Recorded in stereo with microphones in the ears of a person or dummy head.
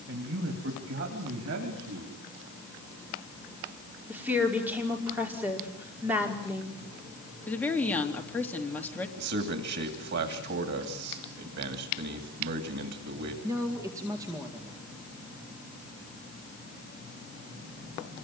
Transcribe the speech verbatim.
And you have forgotten me, haven't you? The fear became oppressive, maddening. For the very young, a person must read. The serpent shape flashed toward us. It vanished beneath, merging into the wind. No, it's much more than that.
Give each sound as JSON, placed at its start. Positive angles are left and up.
{"t": 0.1, "sound": "a man speaking", "side_deg": -60, "distance_m": 3.0}
{"t": 4.1, "sound": "a woman speaking", "side_deg": -15, "distance_m": 5.0}
{"t": 7.5, "sound": "a woman speaking", "side_deg": 5, "distance_m": 3.0}
{"t": 9.2, "sound": "a man speaking", "side_deg": -55, "distance_m": 2.5}
{"t": 13.4, "sound": "a man speaking", "side_deg": -25, "distance_m": 2.0}